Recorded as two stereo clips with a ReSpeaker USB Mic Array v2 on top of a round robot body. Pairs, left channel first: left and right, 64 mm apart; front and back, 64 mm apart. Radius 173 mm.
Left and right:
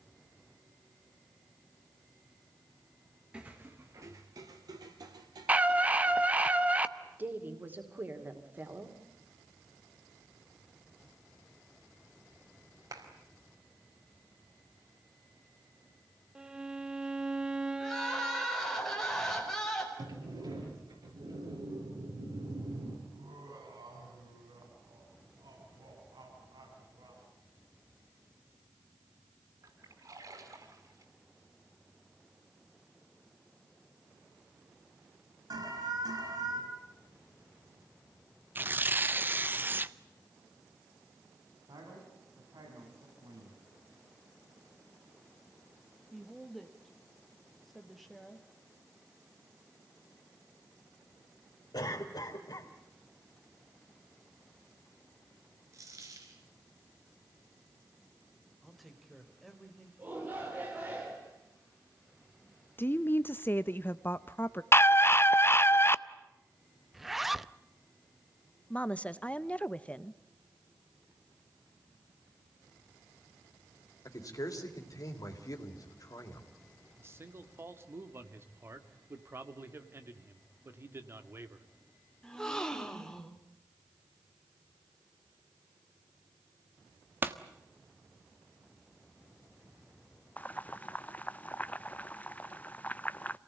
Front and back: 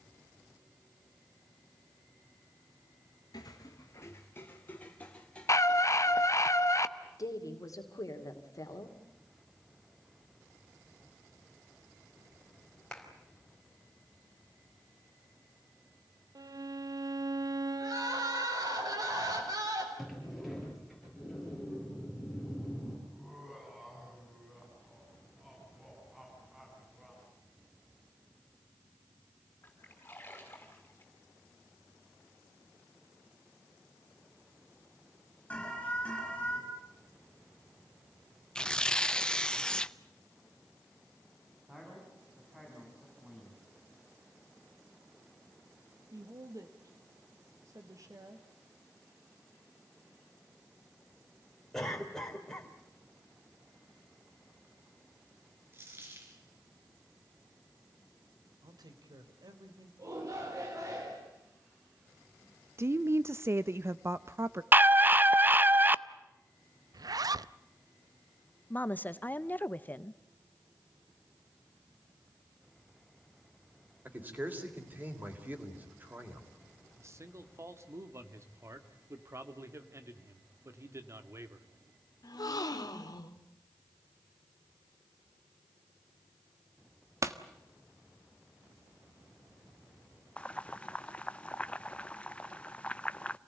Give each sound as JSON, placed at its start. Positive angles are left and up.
{"t": 3.3, "sound": "footsteps", "azimuth_deg": -15, "distance_m": 0.8}
{"t": 5.5, "sound": "a scream", "azimuth_deg": -25, "distance_m": 1.3}
{"t": 7.2, "sound": "a woman speaking", "azimuth_deg": -30, "distance_m": 2.5}
{"t": 12.9, "sound": "a clap", "azimuth_deg": -80, "distance_m": 4.5}
{"t": 16.4, "sound": "a violin", "azimuth_deg": -165, "distance_m": 0.6}
{"t": 17.8, "sound": "crying", "azimuth_deg": 175, "distance_m": 5.5}
{"t": 20.0, "sound": "a sliding door", "azimuth_deg": -90, "distance_m": 7.0}
{"t": 23.1, "sound": "laughter", "azimuth_deg": -95, "distance_m": 8.0}
{"t": 29.6, "sound": "a splash", "azimuth_deg": -60, "distance_m": 5.0}
{"t": 35.5, "sound": "an alarm", "azimuth_deg": -70, "distance_m": 9.0}
{"t": 38.5, "sound": "tearing paper", "azimuth_deg": -65, "distance_m": 1.0}
{"t": 41.7, "sound": "a man speaking", "azimuth_deg": -100, "distance_m": 6.5}
{"t": 46.1, "sound": "a woman speaking", "azimuth_deg": 180, "distance_m": 1.8}
{"t": 51.7, "sound": "a cough", "azimuth_deg": 80, "distance_m": 3.5}
{"t": 55.7, "sound": "a dropped coin", "azimuth_deg": -125, "distance_m": 3.5}
{"t": 58.6, "sound": "a man speaking", "azimuth_deg": 180, "distance_m": 3.0}
{"t": 60.0, "sound": "a shout", "azimuth_deg": -150, "distance_m": 3.5}
{"t": 62.8, "sound": "a woman speaking", "azimuth_deg": 140, "distance_m": 0.8}
{"t": 64.7, "sound": "a scream", "azimuth_deg": 130, "distance_m": 0.8}
{"t": 66.9, "sound": "a zipper", "azimuth_deg": -175, "distance_m": 0.6}
{"t": 68.7, "sound": "a woman speaking", "azimuth_deg": 35, "distance_m": 1.2}
{"t": 74.0, "sound": "a man speaking", "azimuth_deg": 120, "distance_m": 3.5}
{"t": 77.0, "sound": "a man speaking", "azimuth_deg": -140, "distance_m": 2.0}
{"t": 82.2, "sound": "a gasp", "azimuth_deg": 10, "distance_m": 1.9}
{"t": 87.2, "sound": "a pop", "azimuth_deg": -145, "distance_m": 1.5}
{"t": 90.4, "sound": "boiling", "azimuth_deg": 50, "distance_m": 0.7}